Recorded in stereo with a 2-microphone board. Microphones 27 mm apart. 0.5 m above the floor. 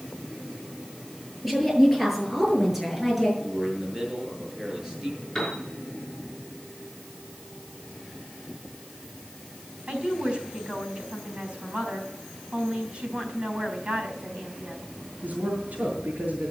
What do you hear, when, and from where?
1.4 s a woman speaking: 5° right (ahead or behind), 8 m; by 3.3 s 10° right (ahead or behind), 6.5 m
3.4 s a man speaking: 20° right (ahead or behind), 7.5 m
5.3 s a piano: 10° left (ahead or behind), 5.5 m
9.9 s a woman speaking: 45° right (ahead or behind), 4 m
15.2 s a man speaking: 75° right (ahead or behind), 4.5 m